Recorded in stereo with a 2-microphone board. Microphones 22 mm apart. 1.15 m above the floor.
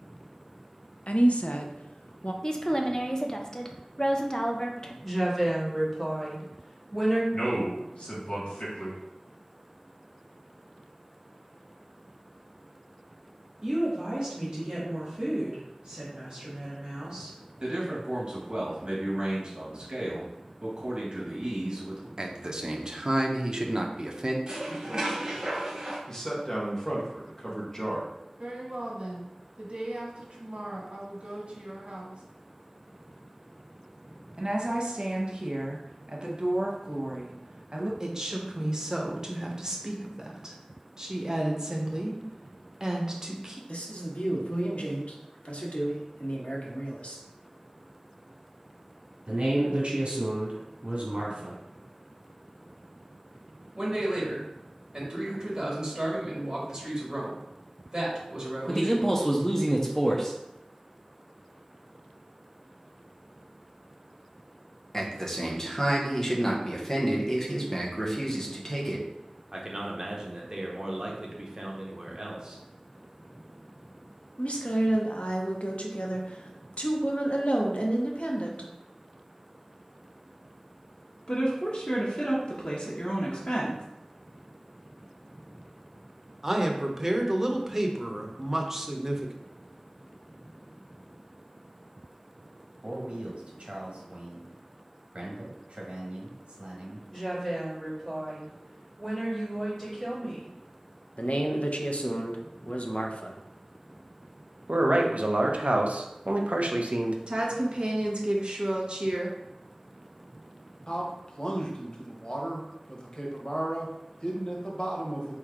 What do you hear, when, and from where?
1.1 s a woman speaking: 80° left, 0.5 m
2.4 s a woman speaking: 25° left (ahead or behind), 0.5 m
5.0 s a woman speaking: centre (ahead or behind), 1.3 m
7.3 s a man speaking: 60° left (ahead or behind), 1.6 m
13.6 s a woman speaking: 35° right (ahead or behind), 1.3 m
17.6 s a man speaking: 45° right (ahead or behind), 1.8 m
22.2 s a man speaking: 35° right (ahead or behind), 0.5 m
24.5 s dishes clattering: 35° right (ahead or behind), 1.3 m
26.1 s a man speaking: 20° left (ahead or behind), 1.4 m
28.4 s a woman speaking: 65° right (ahead or behind), 1.5 m
34.4 s a woman speaking: 45° right (ahead or behind), 1.0 m
38.0 s a woman speaking: 30° right (ahead or behind), 0.9 m
43.7 s a man speaking: 80° left, 1.1 m
49.3 s a man speaking: 65° right (ahead or behind), 1.5 m
53.8 s a man speaking: 30° right (ahead or behind), 2 m
58.7 s a man speaking: 20° left (ahead or behind), 0.5 m
64.9 s a man speaking: 20° left (ahead or behind), 1.0 m
69.5 s a man speaking: 35° right (ahead or behind), 0.9 m
74.4 s a woman speaking: 65° left (ahead or behind), 0.8 m
81.3 s a woman speaking: 65° left (ahead or behind), 0.8 m
86.4 s a man speaking: 20° right (ahead or behind), 0.6 m
92.8 s a man speaking: 65° right (ahead or behind), 1.5 m
97.1 s a woman speaking: 15° left (ahead or behind), 2.5 m
101.2 s a man speaking: 80° left, 0.6 m
104.7 s a man speaking: 85° right, 0.6 m
107.3 s a woman speaking: 50° right (ahead or behind), 1.0 m
110.9 s a man speaking: 35° left (ahead or behind), 1.0 m